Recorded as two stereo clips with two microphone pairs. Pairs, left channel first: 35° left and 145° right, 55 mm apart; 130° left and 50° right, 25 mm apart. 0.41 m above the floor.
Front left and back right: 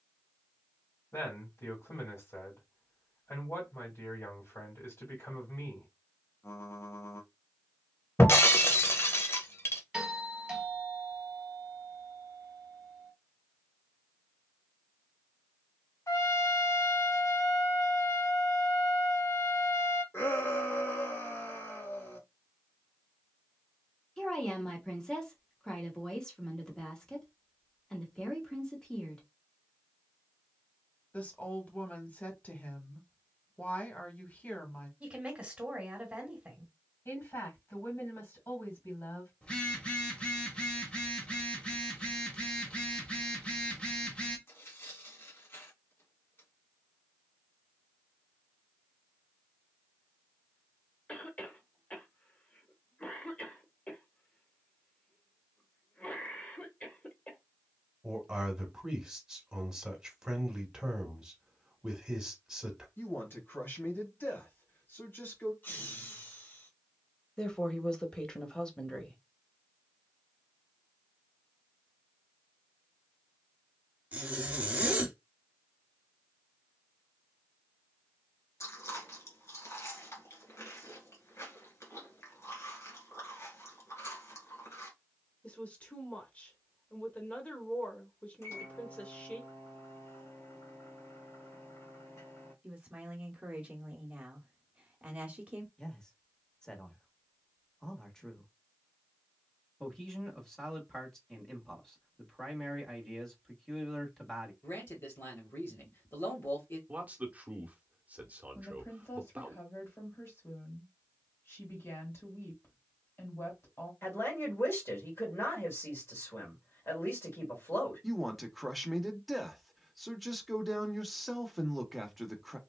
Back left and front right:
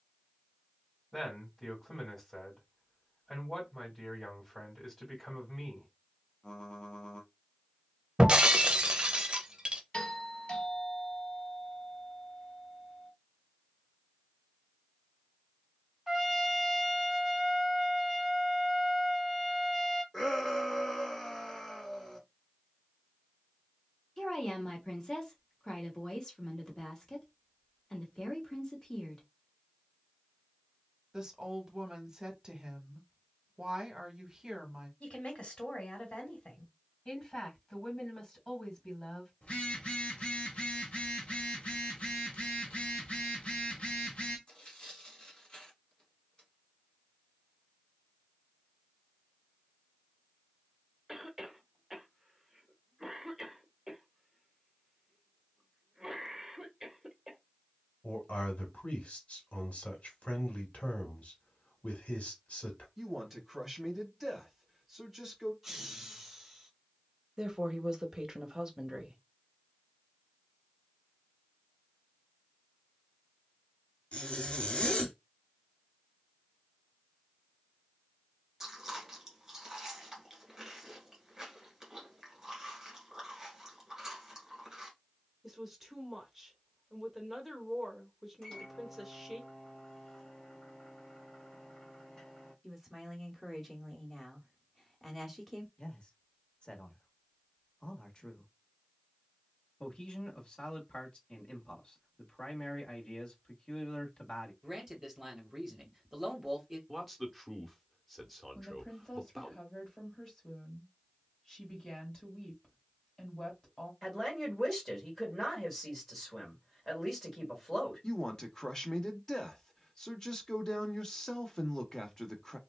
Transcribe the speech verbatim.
Then Theoclymenus said, "And what, my dear young friend, is to become of me?" "Here I am, my princess," cried a voice from under the basket, and the fairy prince appeared. This old woman said to him, "Why are you here, my—" You can make a story out of anything. In fact, the women must always be loved. Or are the priests on such friendly terms with his sat- You want to crush me to death, so just go. Therefore he was the patron of husbandry. This was too much, and with another roar which made the princess shake. She was smiling encouragingly now, and as she came. Yes, said Otto. All are true. Cohesion of solid parts and impulse, the primary ideas peculiar to body. Granted this line of reasoning, the lone wolf is. What's the truth? Said Sancho. When the princess about... recovered from her swoon, she began to weep, and wept all. Had Lanyard wished it, he could not have ceased to swim, at least to keep afloat. You want to crush me to death, so just go down yourself and look after the cra-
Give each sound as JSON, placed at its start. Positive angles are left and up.
{"t": 1.1, "sound": "a man speaking", "azimuth_deg": 40, "distance_m": 2.0}
{"t": 6.4, "sound": "typing on a keyboard", "azimuth_deg": 70, "distance_m": 0.8}
{"t": 8.2, "sound": "breaking glass", "azimuth_deg": 0, "distance_m": 0.6}
{"t": 9.9, "sound": "a doorbell", "azimuth_deg": 140, "distance_m": 2.0}
{"t": 16.1, "sound": "a trumpet", "azimuth_deg": 30, "distance_m": 0.7}
{"t": 20.1, "sound": "a shout", "azimuth_deg": 55, "distance_m": 1.7}
{"t": 24.2, "sound": "a woman speaking", "azimuth_deg": 90, "distance_m": 1.4}
{"t": 31.1, "sound": "a woman speaking", "azimuth_deg": -5, "distance_m": 1.0}
{"t": 35.0, "sound": "a woman speaking", "azimuth_deg": 150, "distance_m": 1.6}
{"t": 37.0, "sound": "a woman speaking", "azimuth_deg": 60, "distance_m": 2.5}
{"t": 39.4, "sound": "a phone buzzing", "azimuth_deg": 100, "distance_m": 1.3}
{"t": 44.5, "sound": "tearing paper", "azimuth_deg": 75, "distance_m": 2.0}
{"t": 51.1, "sound": "a cough", "azimuth_deg": 10, "distance_m": 0.9}
{"t": 58.0, "sound": "a man speaking", "azimuth_deg": 135, "distance_m": 1.5}
{"t": 63.0, "sound": "a man speaking", "azimuth_deg": 30, "distance_m": 1.7}
{"t": 65.6, "sound": "laughter", "azimuth_deg": 15, "distance_m": 1.1}
{"t": 67.4, "sound": "a woman speaking", "azimuth_deg": -20, "distance_m": 0.8}
{"t": 74.1, "sound": "a zipper", "azimuth_deg": 155, "distance_m": 1.3}
{"t": 78.6, "sound": "chewing", "azimuth_deg": 20, "distance_m": 1.8}
{"t": 85.4, "sound": "a woman speaking", "azimuth_deg": 20, "distance_m": 1.0}
{"t": 88.4, "sound": "a microwave", "azimuth_deg": 55, "distance_m": 2.5}
{"t": 92.6, "sound": "a woman speaking", "azimuth_deg": -155, "distance_m": 0.8}
{"t": 95.8, "sound": "a man speaking", "azimuth_deg": 105, "distance_m": 1.0}
{"t": 99.8, "sound": "a man speaking", "azimuth_deg": 110, "distance_m": 1.2}
{"t": 104.6, "sound": "a man speaking", "azimuth_deg": 20, "distance_m": 2.0}
{"t": 106.9, "sound": "a man speaking", "azimuth_deg": -155, "distance_m": 0.8}
{"t": 108.5, "sound": "a woman speaking", "azimuth_deg": 60, "distance_m": 2.5}
{"t": 114.0, "sound": "a woman speaking", "azimuth_deg": 45, "distance_m": 2.0}
{"t": 118.0, "sound": "a man speaking", "azimuth_deg": 120, "distance_m": 0.8}